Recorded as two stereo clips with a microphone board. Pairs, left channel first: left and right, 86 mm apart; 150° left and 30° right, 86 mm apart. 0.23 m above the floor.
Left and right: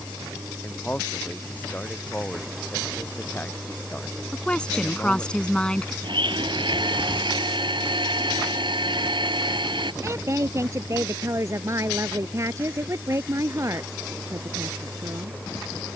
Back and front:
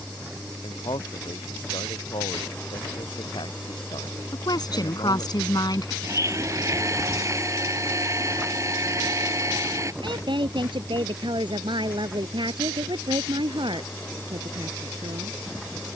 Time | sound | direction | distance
0.6 | a man speaking | 160° left | ?
4.3 | a woman speaking | 165° left | ?
6.0 | a blender | 80° right | ?
10.0 | a woman speaking | 40° right | ?